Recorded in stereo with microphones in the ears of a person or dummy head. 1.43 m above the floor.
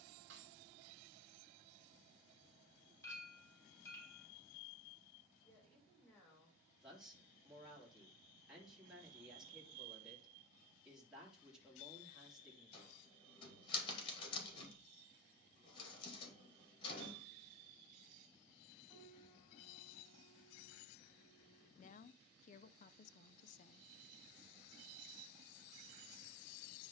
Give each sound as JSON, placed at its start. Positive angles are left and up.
{"t": 0.3, "sound": "a snare drum", "side_deg": -65, "distance_m": 1.2}
{"t": 3.0, "sound": "a clink", "side_deg": 15, "distance_m": 2.5}
{"t": 5.4, "sound": "a woman speaking", "side_deg": 15, "distance_m": 4.5}
{"t": 6.8, "sound": "a man speaking", "side_deg": -5, "distance_m": 2.5}
{"t": 12.7, "sound": "a cupboard door", "side_deg": 30, "distance_m": 2.5}
{"t": 18.9, "sound": "a piano", "side_deg": 10, "distance_m": 6.5}
{"t": 21.8, "sound": "a woman speaking", "side_deg": 45, "distance_m": 0.5}